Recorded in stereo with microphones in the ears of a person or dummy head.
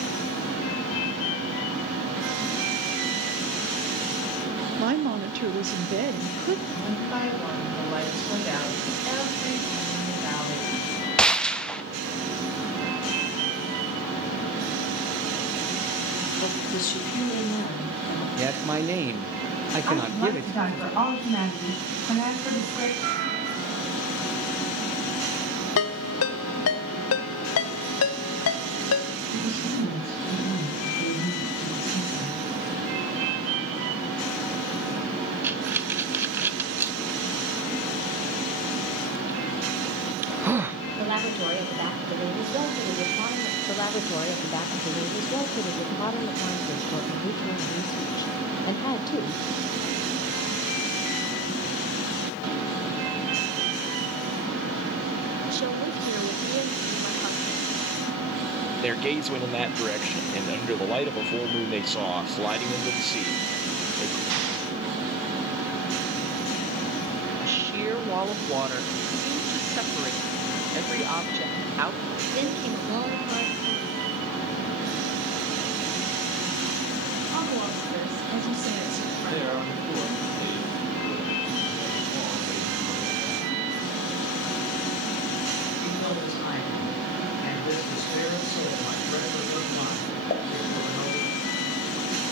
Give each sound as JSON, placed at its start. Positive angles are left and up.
{"t": 4.8, "sound": "a woman speaking", "side_deg": -40, "distance_m": 0.6}
{"t": 6.7, "sound": "a woman speaking", "side_deg": -5, "distance_m": 4.5}
{"t": 11.2, "sound": "a gunshot", "side_deg": 5, "distance_m": 0.5}
{"t": 16.4, "sound": "a woman speaking", "side_deg": 45, "distance_m": 2.0}
{"t": 18.4, "sound": "a man speaking", "side_deg": -15, "distance_m": 0.7}
{"t": 19.9, "sound": "a woman speaking", "side_deg": 5, "distance_m": 6.5}
{"t": 23.0, "sound": "a cat meowing", "side_deg": -35, "distance_m": 1.1}
{"t": 25.8, "sound": "a ringtone", "side_deg": 65, "distance_m": 0.7}
{"t": 29.3, "sound": "a woman speaking", "side_deg": 30, "distance_m": 7.0}
{"t": 35.4, "sound": "breathing", "side_deg": -15, "distance_m": 0.5}
{"t": 41.0, "sound": "a woman speaking", "side_deg": -30, "distance_m": 2.5}
{"t": 43.7, "sound": "a woman speaking", "side_deg": 20, "distance_m": 1.0}
{"t": 55.5, "sound": "a woman speaking", "side_deg": -80, "distance_m": 1.0}
{"t": 58.8, "sound": "a man speaking", "side_deg": 0, "distance_m": 0.7}
{"t": 64.3, "sound": "an explosion", "side_deg": -60, "distance_m": 0.6}
{"t": 67.4, "sound": "a woman speaking", "side_deg": -15, "distance_m": 0.7}
{"t": 72.3, "sound": "a woman speaking", "side_deg": -40, "distance_m": 1.7}
{"t": 77.3, "sound": "a woman speaking", "side_deg": -65, "distance_m": 1.9}
{"t": 79.3, "sound": "a man speaking", "side_deg": -20, "distance_m": 2.0}
{"t": 85.8, "sound": "a man speaking", "side_deg": 55, "distance_m": 3.5}
{"t": 90.3, "sound": "a pop", "side_deg": 35, "distance_m": 1.3}